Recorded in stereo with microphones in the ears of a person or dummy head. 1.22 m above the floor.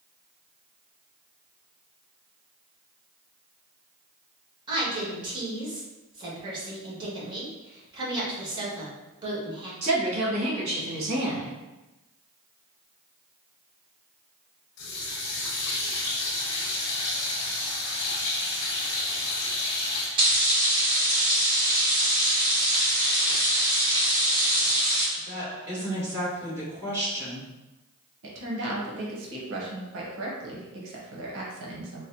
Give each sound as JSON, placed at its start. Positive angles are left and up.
{"t": 4.7, "sound": "a woman speaking", "side_deg": -25, "distance_m": 1.4}
{"t": 9.8, "sound": "a woman speaking", "side_deg": -35, "distance_m": 1.9}
{"t": 14.8, "sound": "a running tap", "side_deg": 65, "distance_m": 1.0}
{"t": 20.2, "sound": "frying", "side_deg": -25, "distance_m": 1.7}
{"t": 25.2, "sound": "a woman speaking", "side_deg": -15, "distance_m": 1.7}
{"t": 28.2, "sound": "a woman speaking", "side_deg": -70, "distance_m": 0.8}